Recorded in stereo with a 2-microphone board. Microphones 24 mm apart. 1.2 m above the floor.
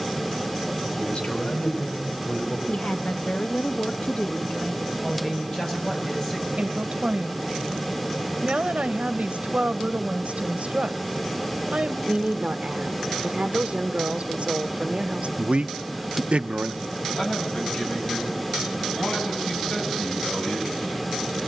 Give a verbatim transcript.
Mister Rabbit, He had but very little work to do. Only just what is it? April twentieth. Now that I have these twelve little ones to instruct, I... You need not ask. We've had those young girls resolved from their house. Weak, ignorant. I haven't been giving them. Why would she say to you, Elliot?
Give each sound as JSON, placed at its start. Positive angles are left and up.
{"t": 0.9, "sound": "a man speaking", "side_deg": 75, "distance_m": 4.5}
{"t": 2.7, "sound": "a woman speaking", "side_deg": 75, "distance_m": 1.5}
{"t": 5.0, "sound": "a man speaking", "side_deg": 30, "distance_m": 7.0}
{"t": 6.6, "sound": "a woman speaking", "side_deg": -80, "distance_m": 0.9}
{"t": 12.1, "sound": "a woman speaking", "side_deg": -60, "distance_m": 1.3}
{"t": 15.4, "sound": "a man speaking", "side_deg": -60, "distance_m": 0.7}
{"t": 17.2, "sound": "a man speaking", "side_deg": 60, "distance_m": 8.0}